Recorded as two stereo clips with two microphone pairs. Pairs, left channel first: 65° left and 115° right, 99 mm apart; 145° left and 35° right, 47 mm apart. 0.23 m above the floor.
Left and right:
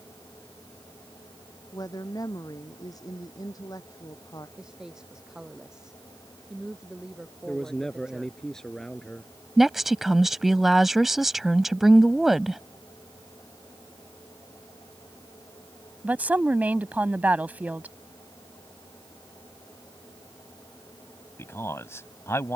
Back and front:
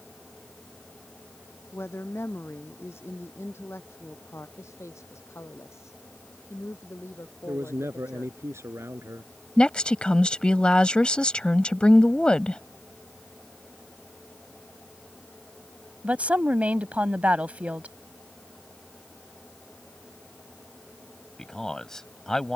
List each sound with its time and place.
1.7 s a woman speaking: 115° left
4.6 s a woman speaking: 165° left
7.5 s a man speaking: 15° right
9.6 s a woman speaking: 165° left
16.0 s a woman speaking: 55° right
21.4 s a man speaking: 80° left